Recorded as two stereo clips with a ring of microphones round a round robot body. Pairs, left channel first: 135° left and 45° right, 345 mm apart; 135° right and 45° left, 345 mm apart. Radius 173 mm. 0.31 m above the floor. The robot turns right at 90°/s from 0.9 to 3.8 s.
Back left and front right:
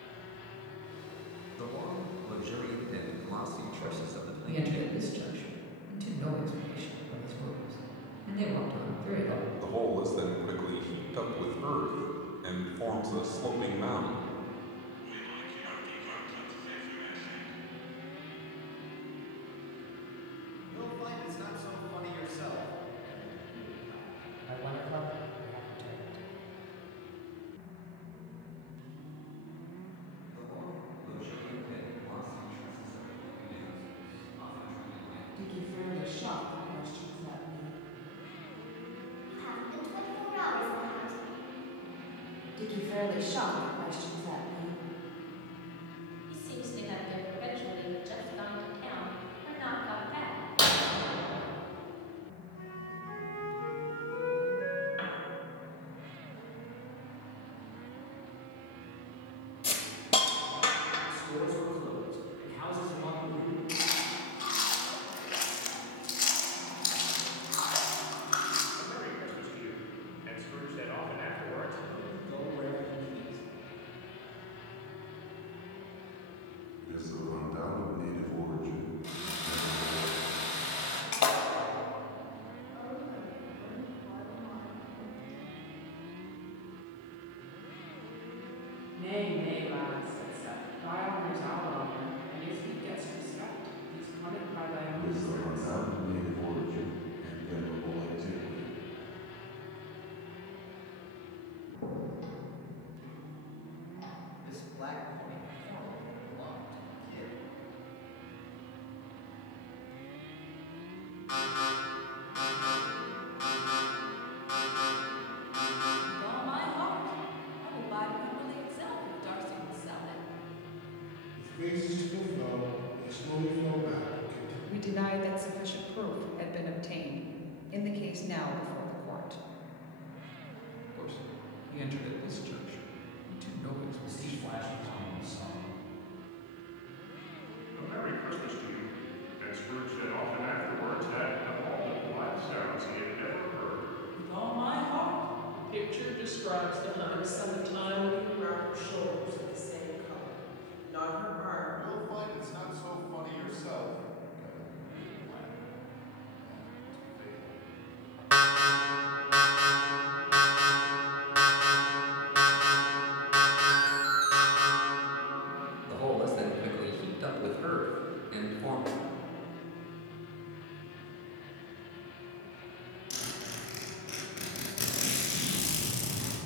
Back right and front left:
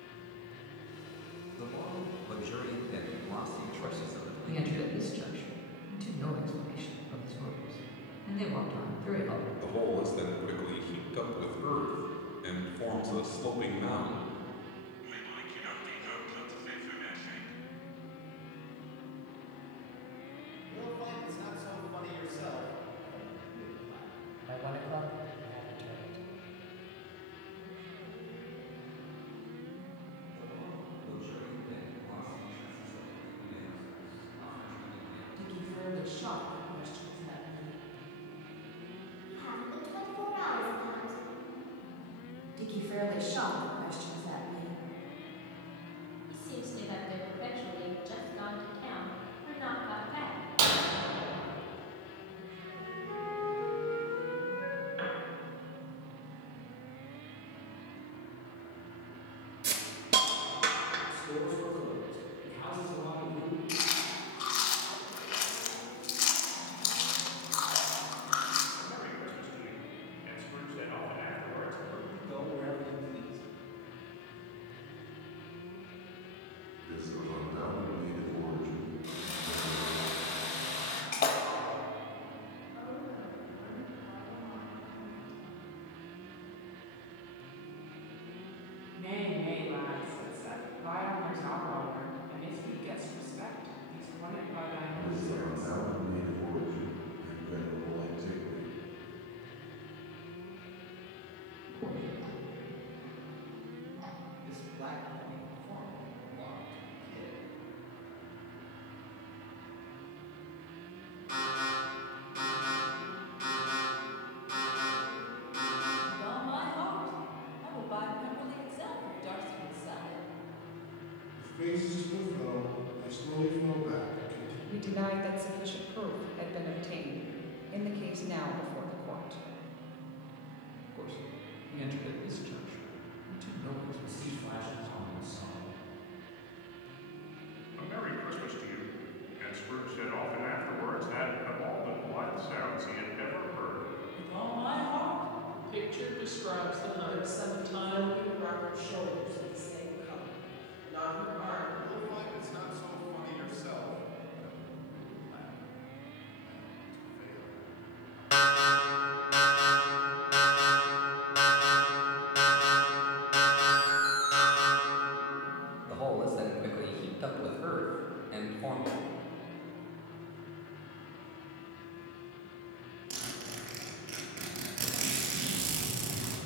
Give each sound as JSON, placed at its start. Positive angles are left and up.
{"t": 1.6, "sound": "a man speaking", "azimuth_deg": 160, "distance_m": 1.2}
{"t": 3.8, "sound": "a man speaking", "azimuth_deg": -55, "distance_m": 1.4}
{"t": 9.6, "sound": "a man speaking", "azimuth_deg": -115, "distance_m": 0.9}
{"t": 15.0, "sound": "whispering", "azimuth_deg": 25, "distance_m": 1.4}
{"t": 20.7, "sound": "a man speaking", "azimuth_deg": 165, "distance_m": 1.6}
{"t": 24.5, "sound": "a man speaking", "azimuth_deg": 5, "distance_m": 1.0}
{"t": 30.3, "sound": "a man speaking", "azimuth_deg": 75, "distance_m": 2.0}
{"t": 35.4, "sound": "a woman speaking", "azimuth_deg": 30, "distance_m": 2.0}
{"t": 39.3, "sound": "a woman speaking", "azimuth_deg": 155, "distance_m": 2.5}
{"t": 42.6, "sound": "a woman speaking", "azimuth_deg": 40, "distance_m": 2.0}
{"t": 46.3, "sound": "a woman speaking", "azimuth_deg": 150, "distance_m": 2.5}
{"t": 50.6, "sound": "breaking glass", "azimuth_deg": 55, "distance_m": 2.5}
{"t": 52.5, "sound": "a flute", "azimuth_deg": 150, "distance_m": 2.0}
{"t": 55.0, "sound": "a piano", "azimuth_deg": 85, "distance_m": 1.8}
{"t": 59.6, "sound": "a hiss", "azimuth_deg": 75, "distance_m": 0.6}
{"t": 61.1, "sound": "a man speaking", "azimuth_deg": 160, "distance_m": 2.5}
{"t": 63.7, "sound": "chewing", "azimuth_deg": -165, "distance_m": 0.6}
{"t": 68.8, "sound": "a man speaking", "azimuth_deg": -155, "distance_m": 1.5}
{"t": 71.9, "sound": "a man speaking", "azimuth_deg": 130, "distance_m": 2.0}
{"t": 76.8, "sound": "a man speaking", "azimuth_deg": 75, "distance_m": 2.0}
{"t": 79.0, "sound": "sawing", "azimuth_deg": 180, "distance_m": 0.9}
{"t": 81.1, "sound": "a splash", "azimuth_deg": 165, "distance_m": 0.9}
{"t": 82.7, "sound": "a woman speaking", "azimuth_deg": -145, "distance_m": 1.9}
{"t": 89.0, "sound": "a woman speaking", "azimuth_deg": 0, "distance_m": 1.5}
{"t": 95.0, "sound": "a man speaking", "azimuth_deg": 45, "distance_m": 2.0}
{"t": 101.7, "sound": "a crack", "azimuth_deg": 125, "distance_m": 2.5}
{"t": 104.4, "sound": "a man speaking", "azimuth_deg": 100, "distance_m": 1.7}
{"t": 111.3, "sound": "an alarm", "azimuth_deg": 110, "distance_m": 2.5}
{"t": 116.1, "sound": "a woman speaking", "azimuth_deg": 165, "distance_m": 1.5}
{"t": 121.4, "sound": "a man speaking", "azimuth_deg": -165, "distance_m": 2.5}
{"t": 124.7, "sound": "a woman speaking", "azimuth_deg": 105, "distance_m": 1.0}
{"t": 130.9, "sound": "a man speaking", "azimuth_deg": 100, "distance_m": 1.3}
{"t": 134.0, "sound": "a man speaking", "azimuth_deg": 40, "distance_m": 1.9}
{"t": 137.8, "sound": "a man speaking", "azimuth_deg": -155, "distance_m": 2.0}
{"t": 144.2, "sound": "a woman speaking", "azimuth_deg": -175, "distance_m": 2.0}
{"t": 145.5, "sound": "a woman speaking", "azimuth_deg": -5, "distance_m": 1.5}
{"t": 147.1, "sound": "a woman speaking", "azimuth_deg": 115, "distance_m": 1.5}
{"t": 151.8, "sound": "a man speaking", "azimuth_deg": -155, "distance_m": 1.5}
{"t": 158.3, "sound": "an alarm", "azimuth_deg": -120, "distance_m": 1.9}
{"t": 163.7, "sound": "an alarm", "azimuth_deg": -80, "distance_m": 1.0}
{"t": 165.9, "sound": "a man speaking", "azimuth_deg": -25, "distance_m": 1.2}
{"t": 168.9, "sound": "a snare drum", "azimuth_deg": -135, "distance_m": 0.8}
{"t": 173.1, "sound": "a zipper", "azimuth_deg": 75, "distance_m": 1.2}